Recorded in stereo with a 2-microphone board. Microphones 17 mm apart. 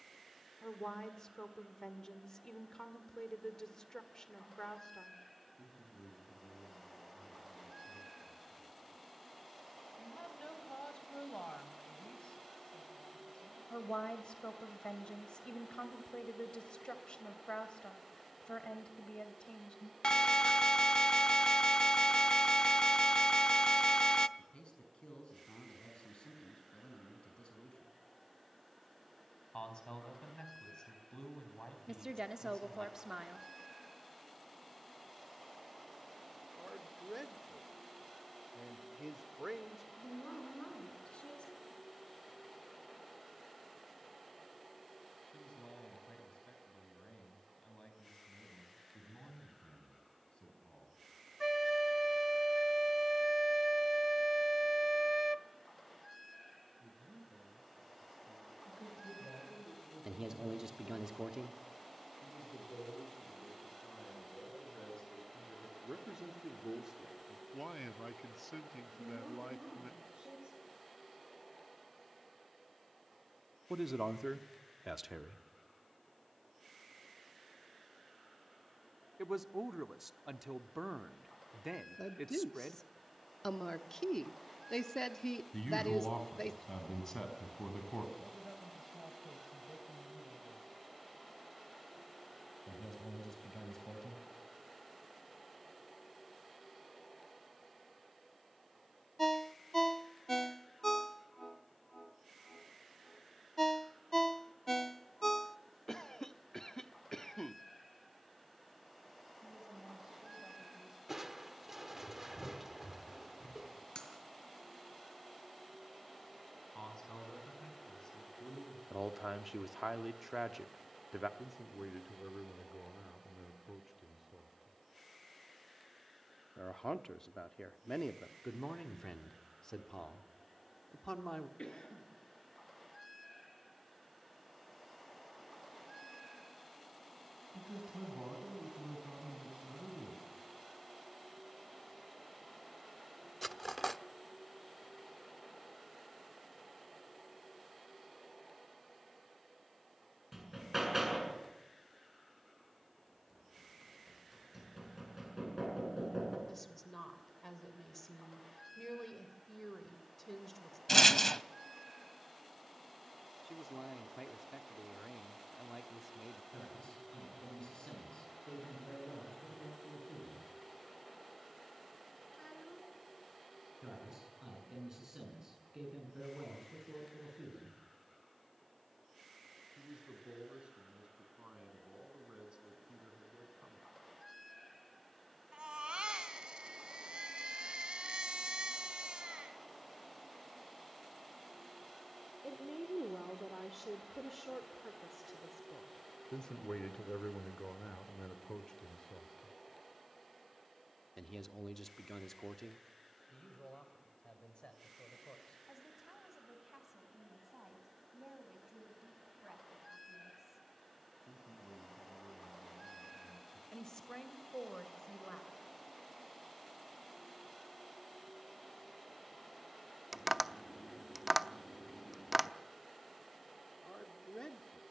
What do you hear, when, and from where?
0.6 s a woman speaking: 40° left (ahead or behind), 1.9 m
5.6 s a man speaking: 80° left, 8 m
10.0 s a woman speaking: 60° left (ahead or behind), 3 m
13.7 s a woman speaking: 75° left (ahead or behind), 2.5 m
20.0 s an alarm: 55° left (ahead or behind), 0.6 m
24.4 s a man speaking: 80° left, 5 m
29.5 s a man speaking: 50° left (ahead or behind), 4.5 m
31.9 s a woman speaking: 35° right (ahead or behind), 0.9 m
36.6 s a man speaking: 10° right (ahead or behind), 1.3 m
40.0 s a woman speaking: 85° left, 6 m
45.3 s a man speaking: 75° left (ahead or behind), 4 m
48.9 s a man speaking: 75° left (ahead or behind), 6.5 m
51.4 s a flute: 10° right (ahead or behind), 0.5 m
56.8 s a man speaking: 70° right (ahead or behind), 9 m
58.6 s a man speaking: 30° left (ahead or behind), 9.5 m
60.0 s a man speaking: 35° right (ahead or behind), 1.2 m
62.2 s a man speaking: 55° left (ahead or behind), 8.5 m
65.8 s a man speaking: 30° right (ahead or behind), 1.4 m
67.5 s a man speaking: 10° left (ahead or behind), 0.6 m
68.9 s a woman speaking: 70° right (ahead or behind), 8.5 m
73.7 s a man speaking: 10° right (ahead or behind), 0.9 m
79.2 s a man speaking: 10° right (ahead or behind), 0.8 m
82.0 s a woman speaking: 30° left (ahead or behind), 0.8 m
85.5 s a man speaking: 25° left (ahead or behind), 3.5 m
88.2 s a man speaking: 5° left (ahead or behind), 2.5 m
92.7 s a man speaking: 25° left (ahead or behind), 2.5 m
99.2 s a ringtone: 20° left (ahead or behind), 0.6 m
105.9 s a cough: 35° left (ahead or behind), 0.7 m
109.4 s a woman speaking: 40° right (ahead or behind), 2.5 m
111.1 s crushing: 20° right (ahead or behind), 1.5 m
114.0 s breaking glass: 55° left (ahead or behind), 4 m
116.8 s a man speaking: 35° left (ahead or behind), 6.5 m
118.9 s a man speaking: 5° right (ahead or behind), 1.0 m
121.4 s a man speaking: 5° right (ahead or behind), 1.5 m
126.6 s a man speaking: 35° left (ahead or behind), 0.7 m
128.4 s a man speaking: 40° left (ahead or behind), 1.6 m
131.6 s a cough: 65° left (ahead or behind), 8 m
137.5 s a man speaking: 60° right (ahead or behind), 3.5 m
143.4 s cutlery clinking: 10° left (ahead or behind), 0.7 m
150.3 s hammering: 10° right (ahead or behind), 6.5 m
156.5 s a woman speaking: 15° left (ahead or behind), 3 m
160.9 s a rattle: 20° left (ahead or behind), 0.5 m
163.4 s a man speaking: 5° right (ahead or behind), 1.0 m
166.5 s a man speaking: 65° left (ahead or behind), 10 m
172.3 s a child speaking: 30° left (ahead or behind), 6 m
173.8 s a man speaking: 35° right (ahead or behind), 7 m
179.8 s a man speaking: 70° right (ahead or behind), 4 m
185.5 s a baby crying: 75° right (ahead or behind), 2.5 m
192.4 s a woman speaking: centre (ahead or behind), 1.3 m
196.3 s a man speaking: 50° left (ahead or behind), 1.3 m
201.2 s a man speaking: 20° left (ahead or behind), 1.1 m
203.3 s a man speaking: 65° left (ahead or behind), 3 m
205.7 s a woman speaking: 15° right (ahead or behind), 3.5 m
211.3 s a man speaking: 80° right, 4.5 m
213.7 s a woman speaking: 35° left (ahead or behind), 2 m
220.1 s tapping: 5° right (ahead or behind), 0.7 m
223.8 s a man speaking: 45° left (ahead or behind), 1.1 m